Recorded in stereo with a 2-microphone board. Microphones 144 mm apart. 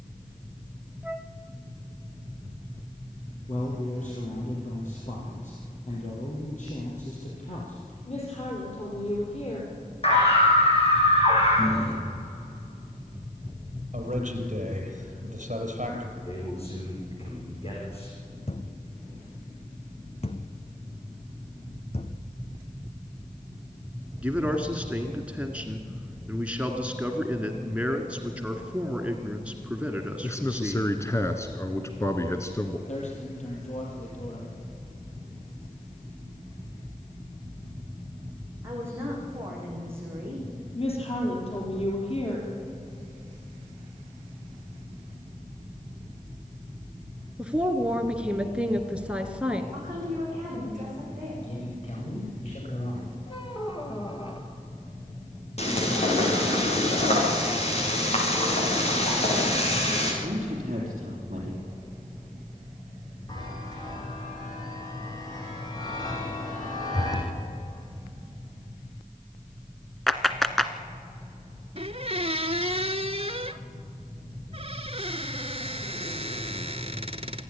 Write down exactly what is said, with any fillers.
Well, we are surrounded by spies, and our only chance is to pounce. Miss Harlan told me you were here. A wretched day. The satisfactory day will soon get us. Give it our sustained attention, and we shall discover in it merits which our former ignorance prevented us this from necessary seeing. Task on which Bobby had stumbled. Thurston turned joyfully toward him. I was not born in Missouri. Miss Harlan told me you were here. Before war became a thing of precise science. I'll come to your academy, dress up there. Did you tell me? You shook her arm.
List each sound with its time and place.
1.0 s a flute: 10° right (ahead or behind), 1.4 m
3.5 s a man speaking: 60° left (ahead or behind), 4 m
8.1 s a woman speaking: 50° left (ahead or behind), 4.5 m
10.0 s a scream: 45° left (ahead or behind), 4.5 m
13.9 s a man speaking: 55° right (ahead or behind), 4 m
16.2 s a man speaking: 45° left (ahead or behind), 8.5 m
18.5 s a thud: 45° left (ahead or behind), 1.3 m
24.2 s a man speaking: 10° right (ahead or behind), 1.7 m
30.2 s a man speaking: 20° left (ahead or behind), 1.1 m
32.9 s a man speaking: 55° left (ahead or behind), 3.5 m
38.6 s a woman speaking: 15° right (ahead or behind), 8.5 m
40.8 s a woman speaking: 45° left (ahead or behind), 3.5 m
47.4 s a woman speaking: 10° right (ahead or behind), 1.6 m
49.7 s a woman speaking: 25° right (ahead or behind), 8 m
51.4 s a man speaking: 55° left (ahead or behind), 8.5 m
53.3 s a squeak: 40° left (ahead or behind), 1.7 m
55.6 s frying: 50° left (ahead or behind), 7.5 m
60.2 s a man speaking: 45° right (ahead or behind), 4.5 m
63.3 s a chime: 25° left (ahead or behind), 5 m
70.1 s a clap: centre (ahead or behind), 0.9 m
71.8 s a squeak: 45° right (ahead or behind), 0.8 m